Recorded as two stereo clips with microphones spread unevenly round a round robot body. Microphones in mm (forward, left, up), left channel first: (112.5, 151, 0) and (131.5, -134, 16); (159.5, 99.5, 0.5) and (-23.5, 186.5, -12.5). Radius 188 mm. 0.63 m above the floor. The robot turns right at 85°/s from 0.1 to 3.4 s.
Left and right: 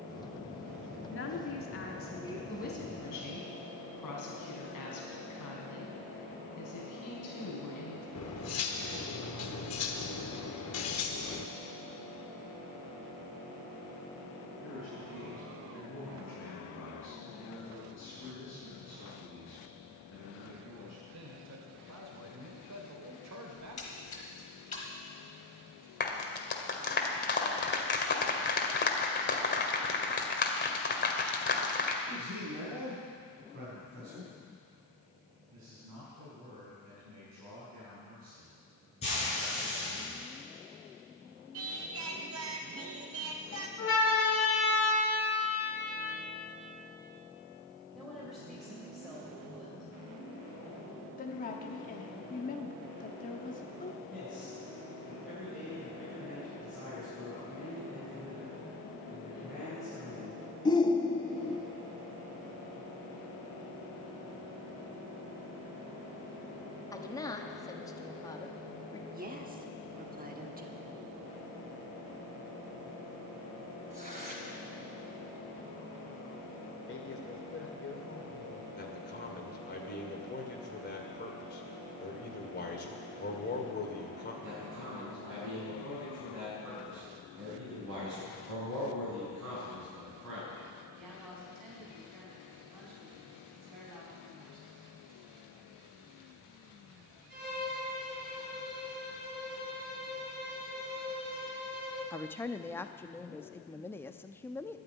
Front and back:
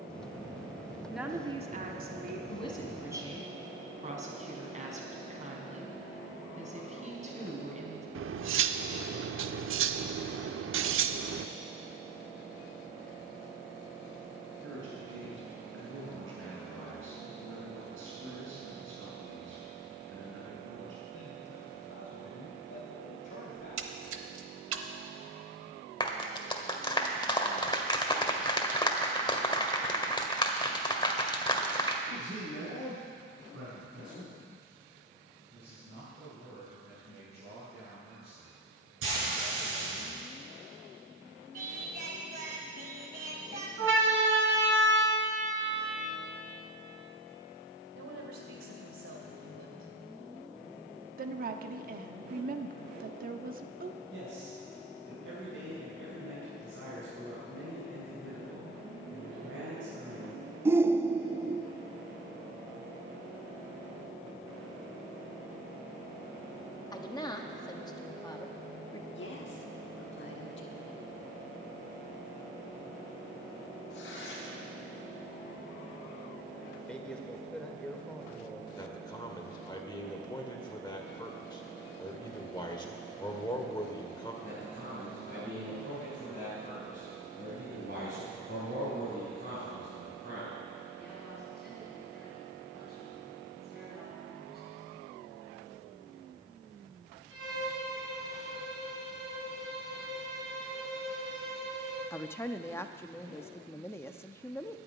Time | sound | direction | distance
1.1 | a woman speaking | 65° left | 1.7 m
2.5 | a woman speaking | 25° left | 4.5 m
8.2 | cutlery clinking | 145° left | 0.7 m
14.6 | a man speaking | 155° left | 6.5 m
21.1 | a man speaking | 70° right | 2.5 m
23.6 | a splash | 165° left | 0.8 m
26.0 | a clap | 45° left | 1.9 m
32.1 | a man speaking | 150° right | 5 m
35.5 | a man speaking | 120° right | 6 m
39.0 | frying | 170° left | 7 m
41.5 | singing | 140° right | 0.6 m
43.8 | a siren | 150° left | 5 m
47.9 | a woman speaking | 175° right | 2.5 m
51.2 | a woman speaking | 145° left | 0.9 m
54.1 | a man speaking | 175° right | 4 m
60.6 | a shout | 120° left | 0.5 m
66.9 | a woman speaking | 35° left | 1.3 m
69.1 | a woman speaking | 30° right | 1.7 m
73.9 | tearing paper | 25° right | 3.5 m
76.9 | a man speaking | 60° left | 2.5 m
78.8 | a man speaking | 45° left | 2 m
84.4 | a man speaking | 140° right | 6 m
91.0 | a woman speaking | 115° right | 5 m
97.3 | a violin | 155° right | 5.5 m
102.1 | a woman speaking | 40° left | 0.5 m